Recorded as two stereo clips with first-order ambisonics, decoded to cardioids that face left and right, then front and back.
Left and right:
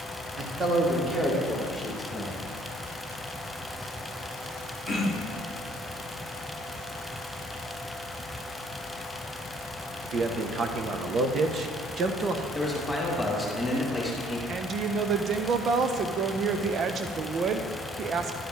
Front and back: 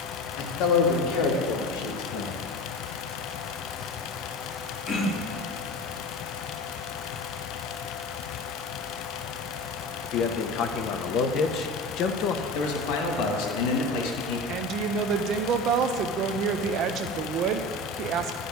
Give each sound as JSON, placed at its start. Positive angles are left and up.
{"t": 0.4, "sound": "a man speaking", "azimuth_deg": -30, "distance_m": 1.5}
{"t": 4.9, "sound": "throat clearing", "azimuth_deg": -35, "distance_m": 1.6}
{"t": 10.0, "sound": "a man speaking", "azimuth_deg": -40, "distance_m": 0.9}
{"t": 12.5, "sound": "a man speaking", "azimuth_deg": 0, "distance_m": 2.0}
{"t": 14.5, "sound": "a woman speaking", "azimuth_deg": -145, "distance_m": 0.6}